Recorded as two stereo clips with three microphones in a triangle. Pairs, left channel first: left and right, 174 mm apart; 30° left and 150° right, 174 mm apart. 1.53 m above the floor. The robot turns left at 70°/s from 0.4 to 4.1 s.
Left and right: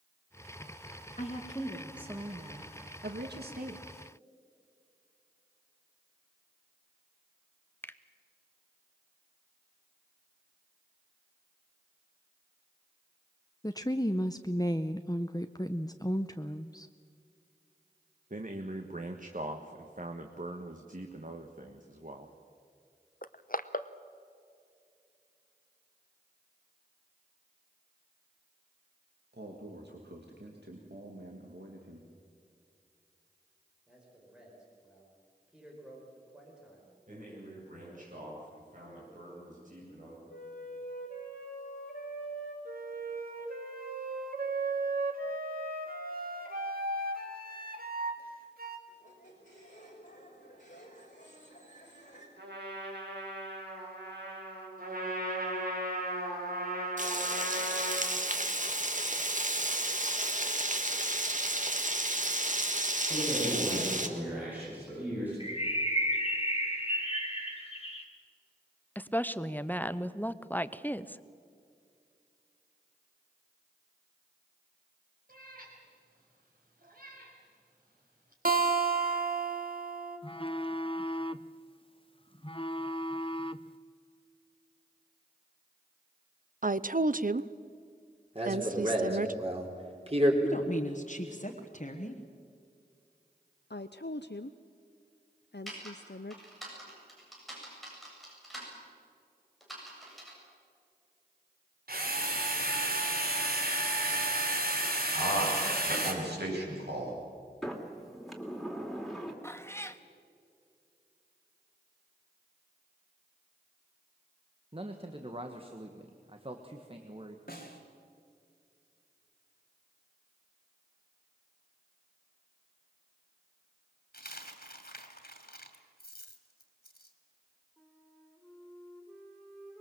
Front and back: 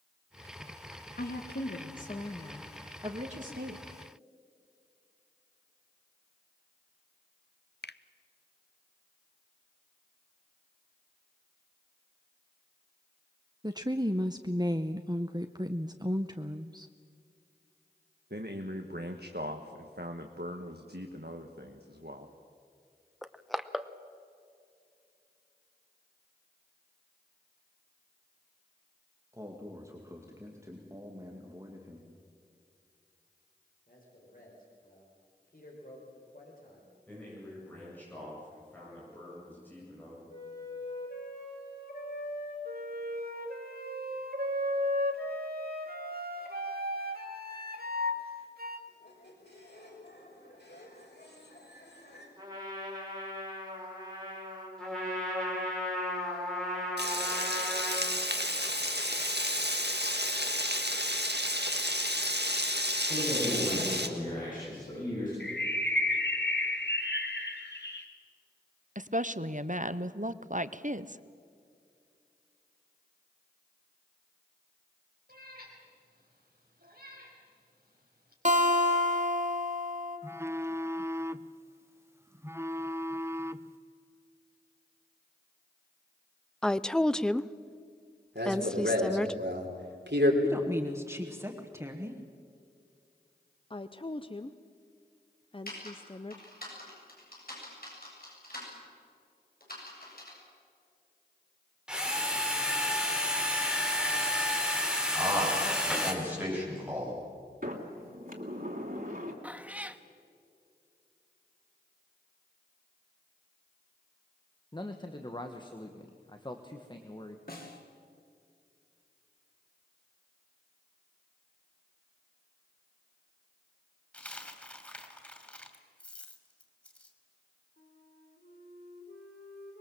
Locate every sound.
1.2 s a woman speaking: 50° left, 1.5 m; by 3.9 s 140° right, 1.5 m
7.8 s a finger snap: 15° left, 0.7 m
13.6 s a woman speaking: 155° left, 0.6 m
18.3 s a man speaking: 130° right, 1.4 m
23.2 s crushing: 120° left, 0.8 m
29.3 s a man speaking: 75° right, 2.5 m
33.9 s a man speaking: 5° right, 5 m
37.1 s a man speaking: 50° right, 8 m
40.3 s a flute: 55° left, 5.5 m
42.6 s a flute: 120° right, 2.5 m
48.9 s a squeak: 45° left, 5.5 m
52.4 s a trumpet: 80° right, 6 m
54.8 s a trumpet: 55° right, 6 m
57.0 s frying: 135° right, 1.8 m
63.1 s a man speaking: 10° right, 9.5 m
65.4 s a bird: 35° left, 2 m
69.0 s a woman speaking: 170° left, 0.7 m
75.3 s a cat meowing: 120° right, 4.5 m
78.5 s a guitar: 110° right, 2 m
80.2 s a phone buzzing: 140° left, 0.6 m
86.6 s a woman speaking: 55° right, 0.6 m
88.3 s a man speaking: 145° right, 4.5 m
90.4 s a woman speaking: 135° left, 1.3 m
93.7 s a woman speaking: 85° left, 0.6 m
95.7 s typing on a keyboard: straight ahead, 7.5 m
101.9 s a drill: 65° right, 3 m
105.1 s a man speaking: 70° right, 8 m
107.6 s a sliding door: straight behind, 2.5 m
109.4 s a cat meowing: 140° left, 0.9 m
114.7 s a man speaking: 35° right, 1.3 m
117.5 s a snare drum: 60° left, 3 m
124.1 s a dropped coin: 110° left, 2.5 m
127.8 s a flute: 5° left, 3 m